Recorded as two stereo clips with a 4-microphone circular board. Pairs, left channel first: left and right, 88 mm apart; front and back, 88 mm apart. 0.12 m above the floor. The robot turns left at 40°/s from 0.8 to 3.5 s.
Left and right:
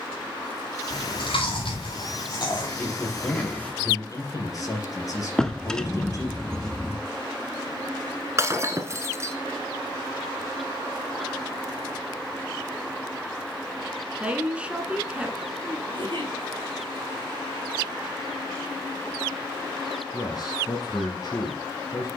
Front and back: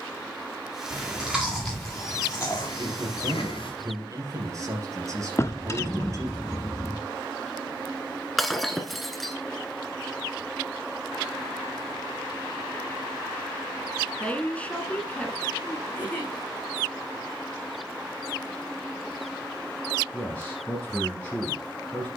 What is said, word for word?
When infinite substances composed of two they shall be kept. Yes, that's very true.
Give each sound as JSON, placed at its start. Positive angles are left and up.
{"t": 0.9, "sound": "chewing", "azimuth_deg": 110, "distance_m": 3.5}
{"t": 2.8, "sound": "a man speaking", "azimuth_deg": 160, "distance_m": 3.0}
{"t": 5.4, "sound": "a drawer", "azimuth_deg": 10, "distance_m": 0.6}
{"t": 8.4, "sound": "breaking glass", "azimuth_deg": -90, "distance_m": 1.0}
{"t": 14.2, "sound": "a woman speaking", "azimuth_deg": -45, "distance_m": 1.1}
{"t": 15.9, "sound": "a giggle", "azimuth_deg": -70, "distance_m": 5.0}
{"t": 20.1, "sound": "a man speaking", "azimuth_deg": 70, "distance_m": 2.5}